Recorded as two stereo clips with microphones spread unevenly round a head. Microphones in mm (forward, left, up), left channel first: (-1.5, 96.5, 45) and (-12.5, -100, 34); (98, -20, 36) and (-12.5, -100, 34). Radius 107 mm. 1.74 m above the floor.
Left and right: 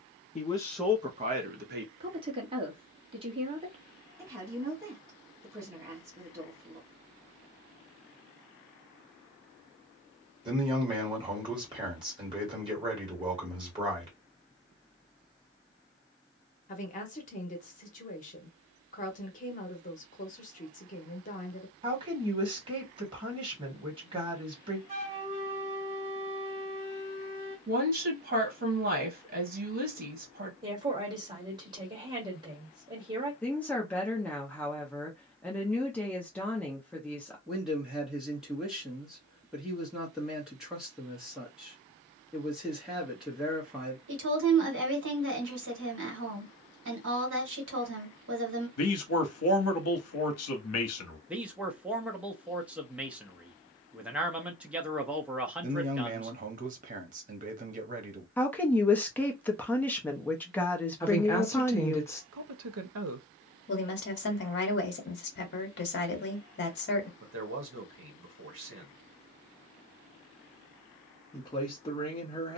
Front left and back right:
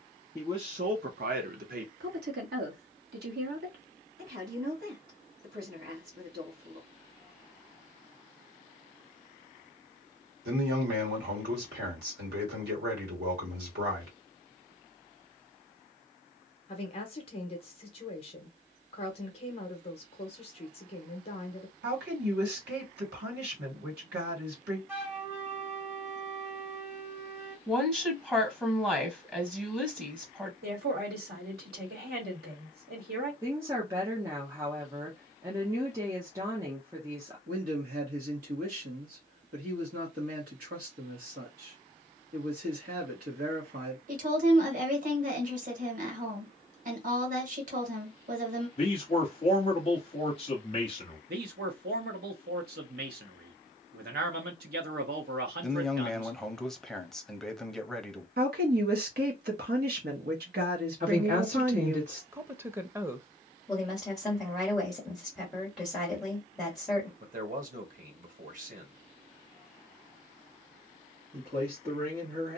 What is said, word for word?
He was sole proprietor of the paper. Papa took an oath. Did you hear of it? And how do you know that? The prisoner asked with a doleful look. Then the young man went home to his parents and bade them get ready to welcome his bride. Having ascertained its situation, Carlton came out of those closer streets again and dined at a... How can you escape the punishment which God is bringing? One should part from life as Ulysses part. Therefore I decided to take a hand in things, and here I... Things are better now, however, and a new day is dawning for these... Wyndham had his intuitions, but he was not the man to trust them as such. It was his habit to verify. She told him of everything that interested him at home, and all that she told him was of them. These were formidable forts of masonry. These were formidable forts of masonry, with an armament together of over a hundred guns. Then the young guns. man went home to his parents and bade them get ready to... How can you escape the punishment which God is bringing upon you? Its... Papa took an oath. Well, he must have something right away, said Missus Pepper, decidedly. That's certain. But there was no pain before sin. He placed the ring in her hand.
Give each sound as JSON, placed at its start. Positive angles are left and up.
{"t": 0.3, "sound": "a man speaking", "azimuth_deg": 135, "distance_m": 0.5}
{"t": 2.0, "sound": "a woman speaking", "azimuth_deg": -160, "distance_m": 1.1}
{"t": 4.2, "sound": "a woman speaking", "azimuth_deg": -170, "distance_m": 1.0}
{"t": 10.4, "sound": "a man speaking", "azimuth_deg": -160, "distance_m": 1.4}
{"t": 16.7, "sound": "a woman speaking", "azimuth_deg": 60, "distance_m": 0.8}
{"t": 21.8, "sound": "a woman speaking", "azimuth_deg": -160, "distance_m": 1.6}
{"t": 24.9, "sound": "a flute", "azimuth_deg": -85, "distance_m": 1.1}
{"t": 27.7, "sound": "a woman speaking", "azimuth_deg": -60, "distance_m": 0.8}
{"t": 30.6, "sound": "a woman speaking", "azimuth_deg": -160, "distance_m": 1.4}
{"t": 33.4, "sound": "a woman speaking", "azimuth_deg": 155, "distance_m": 0.5}
{"t": 37.5, "sound": "a man speaking", "azimuth_deg": 180, "distance_m": 0.8}
{"t": 44.1, "sound": "a woman speaking", "azimuth_deg": -125, "distance_m": 1.3}
{"t": 48.8, "sound": "a man speaking", "azimuth_deg": 100, "distance_m": 0.9}
{"t": 51.3, "sound": "a man speaking", "azimuth_deg": -175, "distance_m": 0.7}
{"t": 55.6, "sound": "a man speaking", "azimuth_deg": -50, "distance_m": 0.7}
{"t": 58.4, "sound": "a woman speaking", "azimuth_deg": 170, "distance_m": 0.6}
{"t": 61.0, "sound": "a woman speaking", "azimuth_deg": 160, "distance_m": 1.0}
{"t": 62.3, "sound": "a woman speaking", "azimuth_deg": -70, "distance_m": 0.5}
{"t": 63.7, "sound": "a woman speaking", "azimuth_deg": 125, "distance_m": 1.1}
{"t": 67.2, "sound": "a man speaking", "azimuth_deg": -120, "distance_m": 1.3}
{"t": 71.3, "sound": "a man speaking", "azimuth_deg": 160, "distance_m": 0.7}